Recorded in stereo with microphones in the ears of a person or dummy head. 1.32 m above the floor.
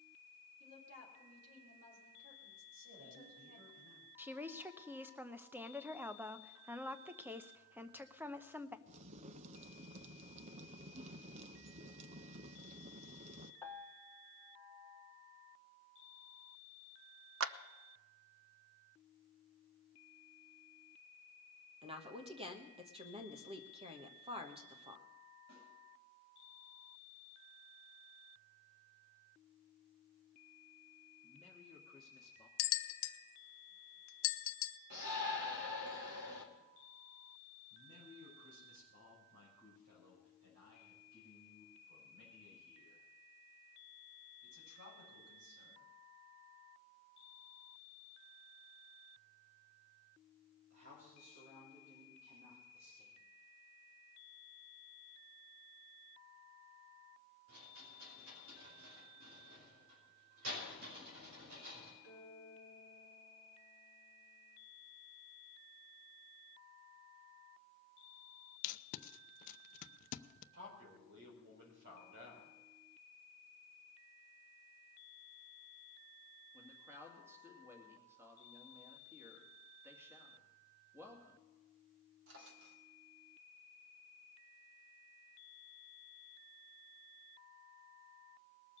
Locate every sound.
0.6 s a woman speaking: 50° right (ahead or behind), 3 m
2.7 s a man speaking: 85° right, 5.5 m
4.2 s a woman speaking: 5° right (ahead or behind), 0.7 m
8.9 s a crack: 40° right (ahead or behind), 0.6 m
13.6 s a piano: 15° left (ahead or behind), 1.3 m
17.4 s a clap: 80° right, 0.6 m
21.8 s a woman speaking: 25° right (ahead or behind), 1.2 m
25.5 s a snare drum: 55° right (ahead or behind), 7 m
31.2 s a man speaking: centre (ahead or behind), 1.5 m
32.6 s a bell: 75° left (ahead or behind), 0.7 m
34.9 s a shout: 55° right (ahead or behind), 3 m
37.7 s a man speaking: 90° right, 5.5 m
44.4 s a man speaking: 85° right, 8 m
50.7 s a man speaking: 75° right (ahead or behind), 4 m
57.5 s a rattle: 85° right, 5 m
62.0 s a guitar: 65° right (ahead or behind), 6.5 m
68.6 s tape being pulled: 40° left (ahead or behind), 0.6 m
70.5 s a man speaking: 75° right (ahead or behind), 4 m
76.5 s a man speaking: 15° right (ahead or behind), 2 m
82.3 s a drawer: 70° right (ahead or behind), 1.8 m